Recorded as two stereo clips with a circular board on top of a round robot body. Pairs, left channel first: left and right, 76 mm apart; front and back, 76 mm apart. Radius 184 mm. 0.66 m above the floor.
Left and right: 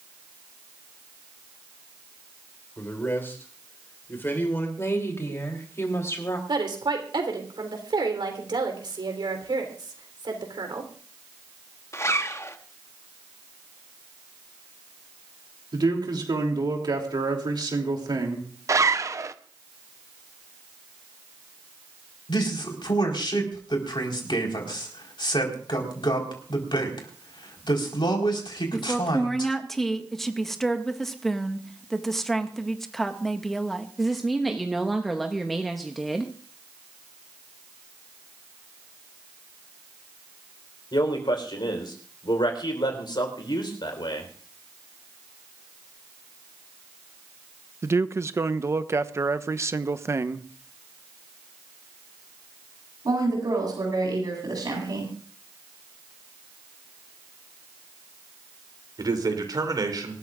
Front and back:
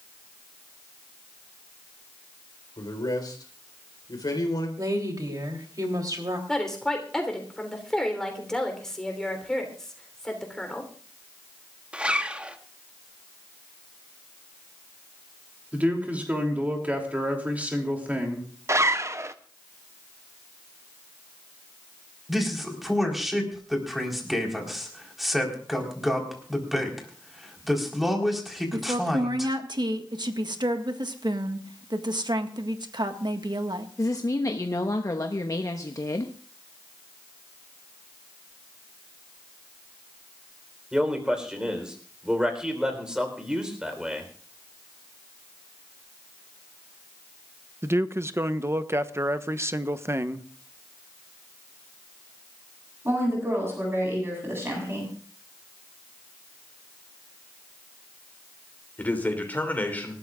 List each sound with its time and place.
2.8 s a man speaking: 30° left, 4 m
4.8 s a woman speaking: 145° left, 3.5 m
6.5 s a woman speaking: 85° right, 3.5 m
11.9 s a zipper: 115° left, 1.4 m
15.7 s a man speaking: 110° right, 3 m
18.7 s a zipper: 130° right, 0.9 m
22.3 s a man speaking: 90° left, 4 m
28.7 s a woman speaking: 175° left, 1.6 m
34.0 s a woman speaking: straight ahead, 1.3 m
40.9 s a man speaking: 100° left, 3.5 m
47.8 s a man speaking: 135° right, 1.1 m
53.0 s a woman speaking: 125° right, 9.5 m
59.0 s a man speaking: 65° right, 3 m